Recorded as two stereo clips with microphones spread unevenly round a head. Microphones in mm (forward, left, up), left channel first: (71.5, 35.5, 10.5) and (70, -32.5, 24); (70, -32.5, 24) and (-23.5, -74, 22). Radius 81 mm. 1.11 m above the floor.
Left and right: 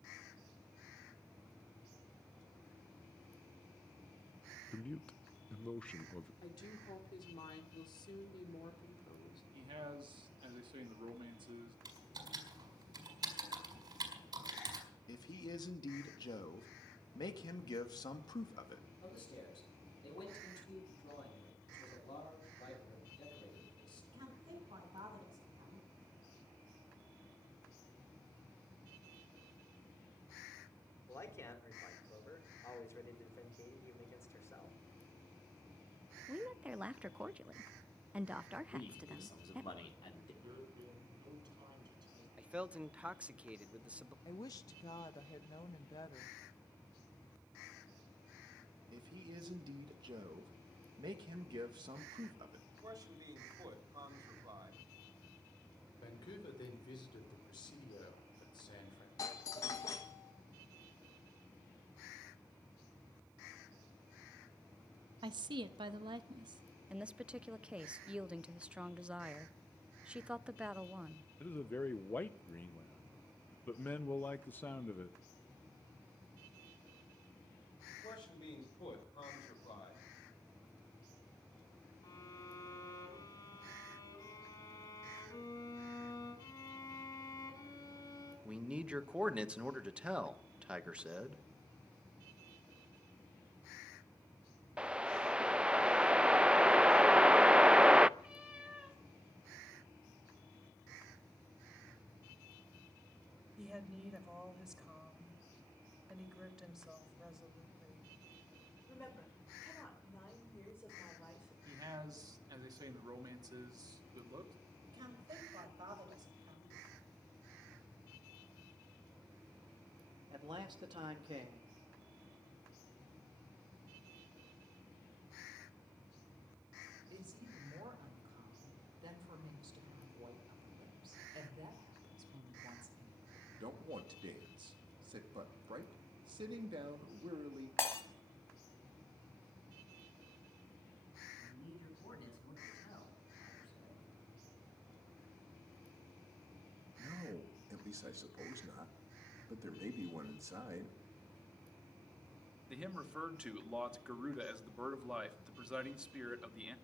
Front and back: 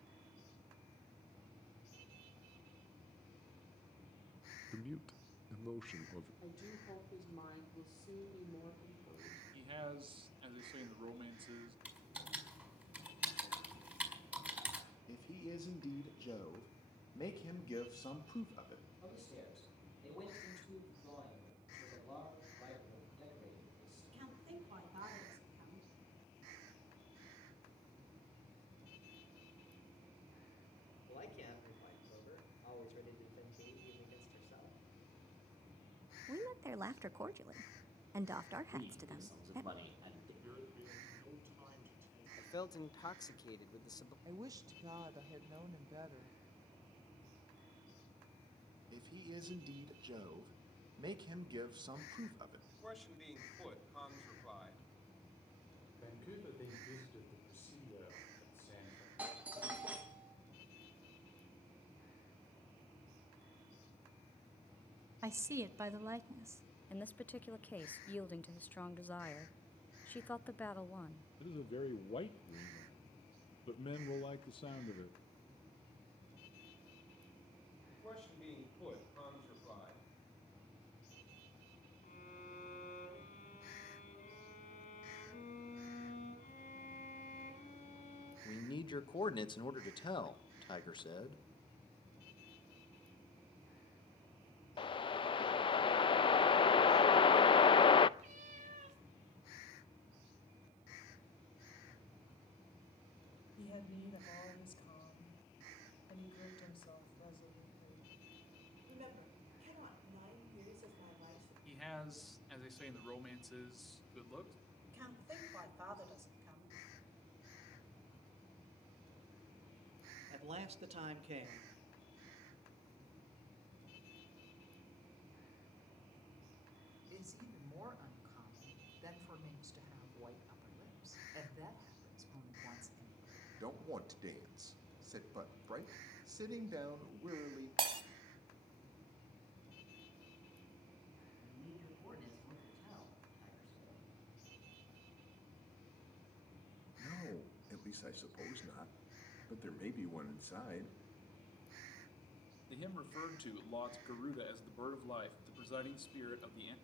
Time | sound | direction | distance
4.7 | a man speaking | 110° left | 0.5 m
6.4 | a woman speaking | 90° left | 2.5 m
9.5 | a man speaking | 125° right | 1.8 m
11.8 | typing on a keyboard | 80° right | 4.5 m
15.1 | a man speaking | 90° left | 1.7 m
19.0 | a man speaking | 110° left | 8 m
24.1 | a woman speaking | 135° right | 8 m
31.1 | a man speaking | 40° left | 3.5 m
36.3 | a woman speaking | 165° right | 0.5 m
38.7 | a man speaking | 135° left | 2 m
40.4 | a man speaking | 90° right | 8.5 m
42.4 | a man speaking | 15° right | 0.7 m
44.2 | a woman speaking | 135° left | 0.7 m
48.9 | a man speaking | 115° right | 1.7 m
52.7 | a man speaking | 65° right | 3.5 m
56.0 | a man speaking | 100° left | 4 m
59.2 | a doorbell | 125° left | 1.6 m
65.2 | a woman speaking | 95° right | 1.1 m
66.9 | a woman speaking | 15° right | 0.5 m
71.4 | a man speaking | 45° left | 0.7 m
77.9 | a man speaking | 110° left | 6 m
82.0 | a violin | 55° left | 7 m
88.5 | a man speaking | 15° right | 1.4 m
94.8 | a whoosh | 15° right | 0.5 m
98.2 | a cat meowing | 170° right | 1.7 m
103.6 | a woman speaking | 10° right | 2.5 m
108.9 | a woman speaking | 165° left | 4.5 m
111.7 | a man speaking | 65° right | 2 m
114.9 | a woman speaking | 90° right | 5 m
120.3 | a man speaking | 145° right | 1.6 m
127.1 | a woman speaking | 100° right | 3.5 m
133.6 | a man speaking | 105° right | 1.9 m
137.8 | breaking glass | 160° left | 1.3 m
141.4 | a man speaking | 110° left | 9.5 m
147.0 | a man speaking | 50° right | 2 m
152.7 | a man speaking | 15° right | 1.6 m